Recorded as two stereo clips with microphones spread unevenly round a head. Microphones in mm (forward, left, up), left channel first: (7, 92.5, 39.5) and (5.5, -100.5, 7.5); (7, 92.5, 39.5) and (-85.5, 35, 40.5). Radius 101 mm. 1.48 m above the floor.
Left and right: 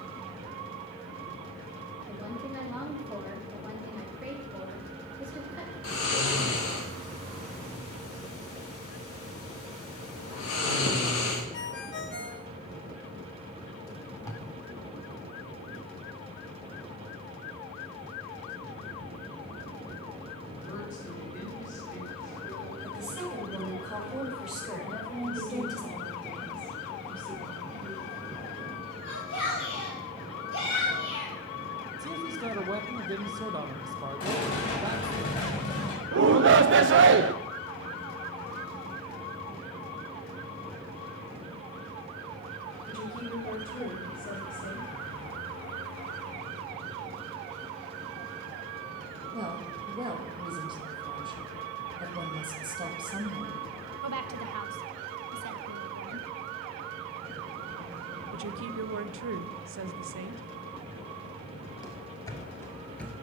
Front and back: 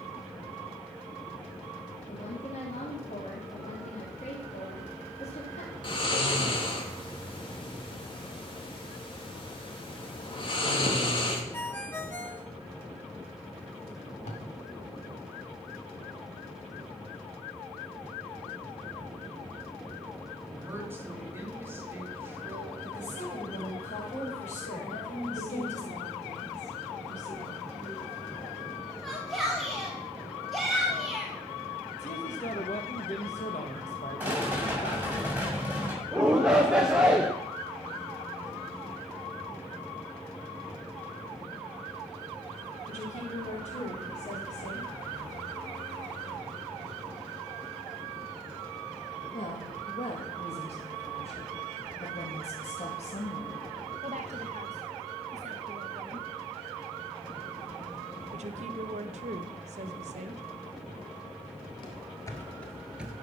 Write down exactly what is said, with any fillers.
one thing I longed for, the one thing I prayed for, was to cut. Words that begin to speak. The second woman called over for skirt and began to say things. Got a weapon, didn't sort on this part. Who goes this way? Did you keep your word true? He said the same. Well, well, reason to caution. But one must stop somewhere. Go back to the house. Is that cool again? Did you keep your word true? Says the same.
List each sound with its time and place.
2.1 s a woman speaking: 10° right, 4 m
5.8 s snoring: 75° left, 2.5 m
11.5 s a ringtone: 100° left, 1.6 m
13.9 s tape being pulled: 25° left, 1.8 m
20.5 s a woman speaking: 145° left, 2.5 m
22.8 s a woman speaking: 5° right, 6 m
24.8 s a woman speaking: 5° left, 4 m
29.0 s a shout: 120° left, 2.5 m
32.0 s a man speaking: 15° right, 1.3 m
34.2 s a rattle: 135° left, 6.5 m
36.1 s a shout: 65° right, 0.7 m
42.9 s a woman speaking: 40° left, 3.5 m
49.3 s a woman speaking: 20° right, 1.9 m
54.0 s a woman speaking: 90° right, 0.9 m
58.3 s a woman speaking: 115° right, 0.6 m
61.8 s running footsteps: 40° left, 1.9 m; by 63.1 s 155° left, 1.6 m